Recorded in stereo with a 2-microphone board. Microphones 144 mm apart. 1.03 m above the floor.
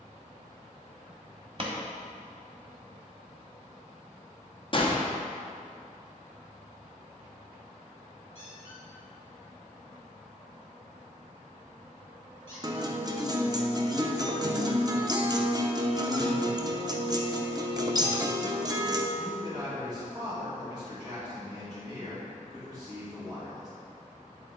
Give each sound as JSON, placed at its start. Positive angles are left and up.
{"t": 1.6, "sound": "a pop", "side_deg": -45, "distance_m": 1.3}
{"t": 4.7, "sound": "a gunshot", "side_deg": 35, "distance_m": 0.9}
{"t": 8.3, "sound": "a squeak", "side_deg": -30, "distance_m": 2.5}
{"t": 12.6, "sound": "a guitar", "side_deg": -30, "distance_m": 0.7}
{"t": 19.2, "sound": "a man speaking", "side_deg": -25, "distance_m": 2.5}